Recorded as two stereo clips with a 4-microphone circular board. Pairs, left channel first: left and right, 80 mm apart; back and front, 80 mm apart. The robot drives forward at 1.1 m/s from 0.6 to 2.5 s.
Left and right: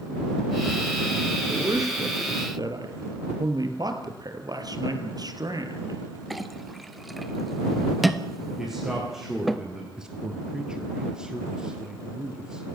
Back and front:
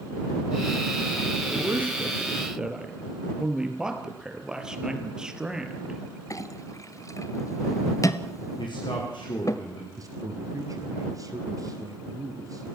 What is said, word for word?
The worst of it is that I only bought the pair last night in the Strand. He stopped short, and the disappointed creature made a certain slight move.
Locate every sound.
1.5 s a man speaking: 55° right, 3 m; by 6.2 s 80° right, 3 m
6.3 s a clink: straight behind, 1.0 m
8.6 s a man speaking: 175° right, 5.5 m
10.0 s a man speaking: 10° right, 2.5 m